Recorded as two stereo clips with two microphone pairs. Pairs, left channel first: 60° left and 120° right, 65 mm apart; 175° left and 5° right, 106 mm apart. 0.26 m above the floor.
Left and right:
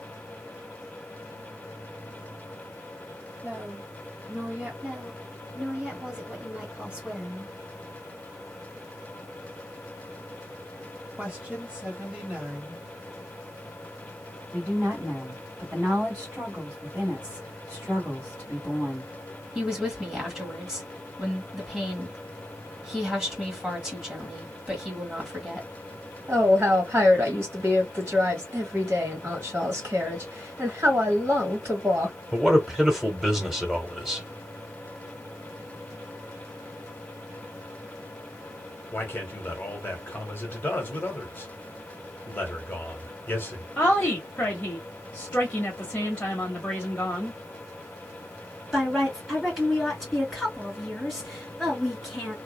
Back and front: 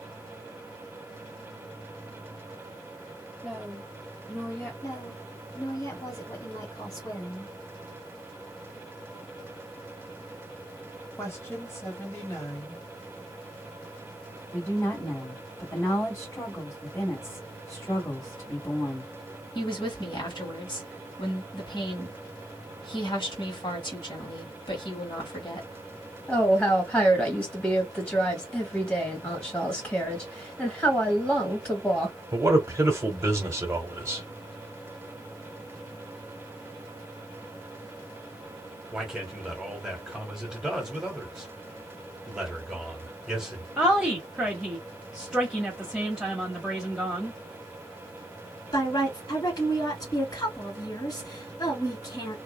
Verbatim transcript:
No. Nor yet. No. Nor yet was it what you might call swearing. Question seventy-nine. We do not know, but the knowledge struggles within us, struggles to be born. He was with me afterwards, when the pain, he hushed me far too gently, but he will not forget. Oh, how tired I used to be of the drives every day in Aunt Shaw's carriage, and how I longed to walk. But what a pitiful business it all is. Why can't you let all that come as it does with others? Let her gone. Yes, Ollie, cried he, striking at the same time on the brazen gong. By rights, I reckon we ought to be a couple of years, but we can't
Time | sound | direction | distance
3.4 | a woman speaking | 95° right | 1.3 m
4.8 | a woman speaking | 175° left | 1.4 m
11.2 | a woman speaking | 160° right | 1.2 m
14.5 | a woman speaking | 175° right | 1.7 m
19.6 | a woman speaking | 165° left | 1.7 m
26.3 | a woman speaking | 130° right | 1.5 m
32.3 | a man speaking | 40° right | 1.1 m
38.9 | a man speaking | 75° left | 1.1 m
43.8 | a woman speaking | 65° left | 1.0 m
48.7 | a woman speaking | 155° left | 2.0 m